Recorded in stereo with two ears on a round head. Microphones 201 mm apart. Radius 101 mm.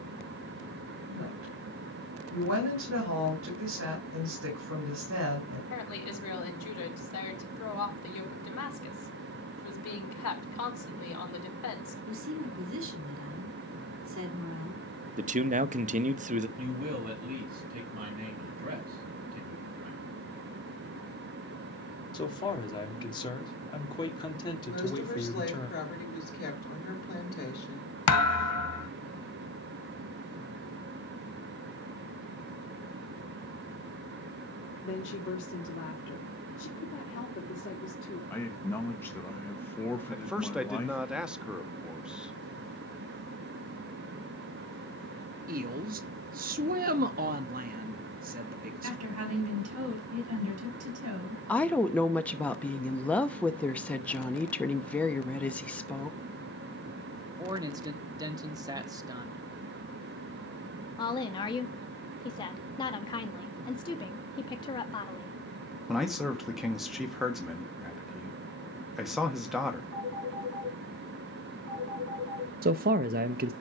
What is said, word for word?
He went into the hall, took the satin stick from the stand. Apparently Israel and Judah desired to throw off the yoke of Damascus, which was being kept constantly on the defense. You seem in position, madame, said Morel. The two now continued through the... You will at least take my name and address, continued Frank. So far as I am concerned, I'm quite contented Most to wait for your return. Most of her slave property was kept on her plantation. Then she burst into laughter. She could not help it, the sight was too... I acknowledge that I have forfeited At first my I did life. not ask her, of course. Eels swim on land, said the pigs. After having been towed, it undertook to tow. I don't know much about being in love with her, said Johnny, turning very red as he spoke. For an instant, Denton sat stunned. All in, are you? He said, not unkindly, and stooping, he picked her up bodily. When I served the king's chief herdsman, added he, I saw his daughter. So far as I am concerned,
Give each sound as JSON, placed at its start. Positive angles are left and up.
{"t": 1.1, "sound": "a woman speaking", "side_deg": -60, "distance_m": 4.5}
{"t": 5.7, "sound": "a woman speaking", "side_deg": 80, "distance_m": 5.0}
{"t": 12.1, "sound": "a woman speaking", "side_deg": -60, "distance_m": 2.0}
{"t": 15.2, "sound": "a man speaking", "side_deg": -35, "distance_m": 0.7}
{"t": 16.6, "sound": "a man speaking", "side_deg": -40, "distance_m": 5.5}
{"t": 22.1, "sound": "a man speaking", "side_deg": 20, "distance_m": 1.9}
{"t": 24.7, "sound": "a woman speaking", "side_deg": 45, "distance_m": 3.0}
{"t": 28.1, "sound": "a thud", "side_deg": 80, "distance_m": 1.2}
{"t": 34.8, "sound": "a woman speaking", "side_deg": 60, "distance_m": 2.0}
{"t": 38.3, "sound": "a man speaking", "side_deg": 10, "distance_m": 1.1}
{"t": 40.1, "sound": "a man speaking", "side_deg": -5, "distance_m": 0.9}
{"t": 45.5, "sound": "a woman speaking", "side_deg": -40, "distance_m": 1.0}
{"t": 48.8, "sound": "a woman speaking", "side_deg": -70, "distance_m": 5.0}
{"t": 51.5, "sound": "a woman speaking", "side_deg": 5, "distance_m": 0.9}
{"t": 57.4, "sound": "a man speaking", "side_deg": -15, "distance_m": 0.7}
{"t": 61.0, "sound": "a woman speaking", "side_deg": 20, "distance_m": 1.0}
{"t": 65.9, "sound": "a man speaking", "side_deg": 0, "distance_m": 1.3}
{"t": 69.9, "sound": "a phone ringing", "side_deg": -65, "distance_m": 6.0}
{"t": 72.6, "sound": "a man speaking", "side_deg": -40, "distance_m": 0.5}